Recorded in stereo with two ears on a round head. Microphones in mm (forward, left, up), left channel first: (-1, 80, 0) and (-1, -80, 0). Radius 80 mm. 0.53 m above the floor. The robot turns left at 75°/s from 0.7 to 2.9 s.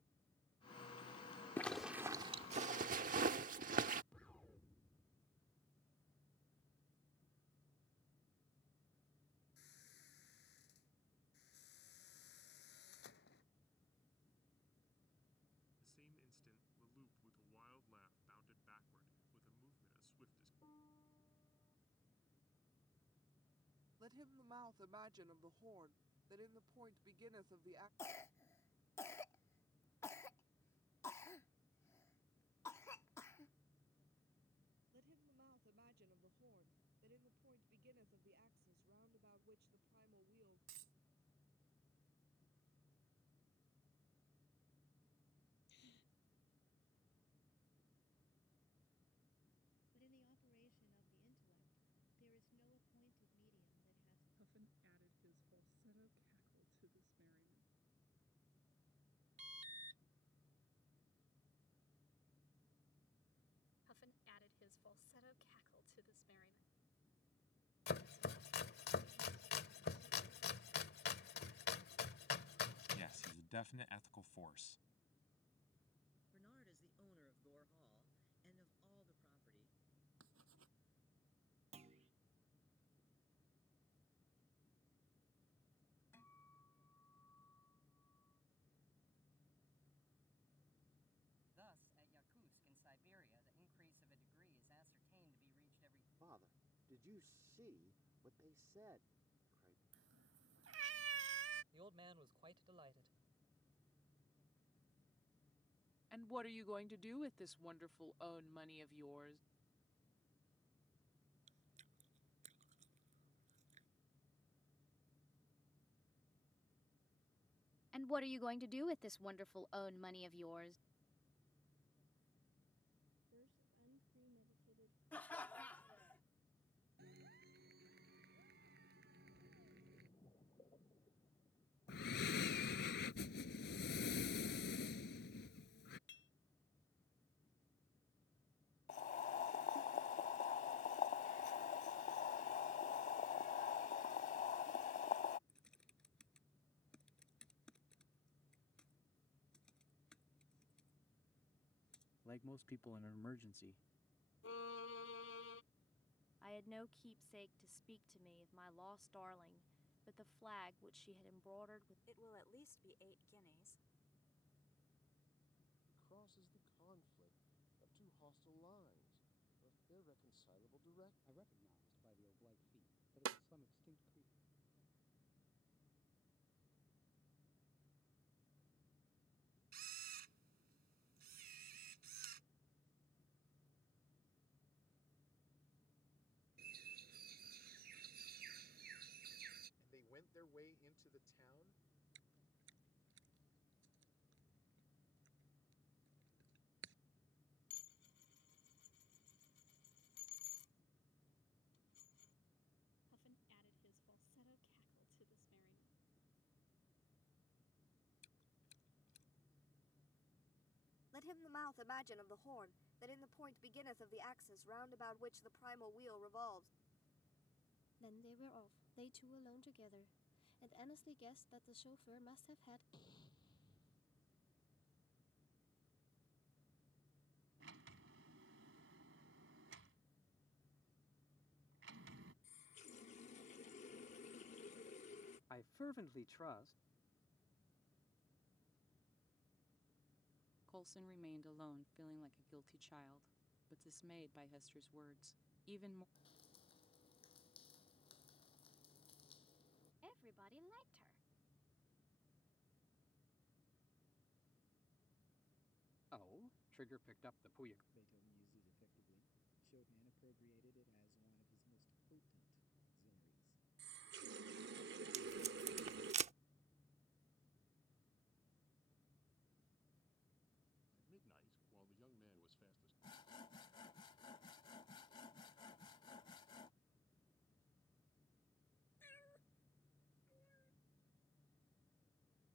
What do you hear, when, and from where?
1.6 s a zipper: 15° left; by 4.0 s 85° right
4.1 s an explosion: 5° left (ahead or behind)
9.6 s a squeak: 65° left (ahead or behind)
15.8 s a man speaking: 5° left (ahead or behind)
20.6 s a piano: 20° left (ahead or behind)
24.0 s a woman speaking: 25° right (ahead or behind)
28.0 s a cough: 15° left (ahead or behind)
34.9 s a woman speaking: 60° right (ahead or behind)
40.7 s a dropped coin: 80° right
45.7 s a gasp: 65° left (ahead or behind)
49.9 s a woman speaking: 50° left (ahead or behind)
54.4 s a woman speaking: 70° right (ahead or behind)
59.4 s an alarm: 40° right (ahead or behind)
63.9 s a woman speaking: 65° left (ahead or behind)
67.9 s chopping: 60° left (ahead or behind)
73.0 s a man speaking: 40° left (ahead or behind)
76.3 s a man speaking: centre (ahead or behind)
80.2 s writing: 85° right
81.7 s a clunk: 35° right (ahead or behind)
86.1 s a guitar: 15° left (ahead or behind)
91.5 s a man speaking: 10° right (ahead or behind)
96.2 s a man speaking: 15° right (ahead or behind)
99.9 s a cat meowing: 75° right (ahead or behind)
101.7 s a man speaking: 30° right (ahead or behind)
106.1 s a woman speaking: centre (ahead or behind)
111.5 s chewing: 40° right (ahead or behind)
117.9 s a woman speaking: centre (ahead or behind)
123.3 s a woman speaking: 75° right (ahead or behind)
125.1 s laughter: 10° left (ahead or behind)
127.0 s a clap: 60° right (ahead or behind)
129.1 s a splash: 20° left (ahead or behind)
131.9 s breathing: 65° left (ahead or behind)
136.1 s dishes clattering: 70° left (ahead or behind)
138.9 s boiling: 40° left (ahead or behind)
145.5 s typing on a keyboard: 5° left (ahead or behind)
152.2 s a man speaking: 15° left (ahead or behind)
154.4 s a violin: 75° left (ahead or behind)
156.4 s a woman speaking: centre (ahead or behind)
162.1 s a woman speaking: 15° left (ahead or behind)
165.9 s a man speaking: 25° left (ahead or behind)
171.2 s a man speaking: centre (ahead or behind)
173.2 s a snare drum: 85° right
179.7 s a camera shutter: 55° right (ahead or behind)
186.6 s a bird: 55° right (ahead or behind)
189.8 s a man speaking: 20° left (ahead or behind)
192.2 s chewing: 75° right (ahead or behind)
197.7 s dishes clattering: 70° left (ahead or behind)
203.1 s a woman speaking: 80° left
208.2 s chewing: 40° left (ahead or behind)
211.1 s a woman speaking: 20° left (ahead or behind)
218.0 s a woman speaking: 30° left (ahead or behind)
222.9 s an explosion: 25° left (ahead or behind)
227.6 s a sliding door: 75° right (ahead or behind)
232.4 s a running tap: 40° left (ahead or behind)
235.5 s a man speaking: 20° left (ahead or behind)
240.7 s a woman speaking: centre (ahead or behind)
246.2 s dripping: 30° left (ahead or behind)
250.0 s a woman speaking: 10° right (ahead or behind)
256.1 s a man speaking: 5° left (ahead or behind)
257.9 s a man speaking: 45° left (ahead or behind)
263.8 s a running tap: 65° right (ahead or behind)
265.1 s tape being pulled: 40° right (ahead or behind)
270.9 s a man speaking: centre (ahead or behind)
273.0 s sawing: 30° left (ahead or behind)
279.0 s a cat meowing: 10° left (ahead or behind)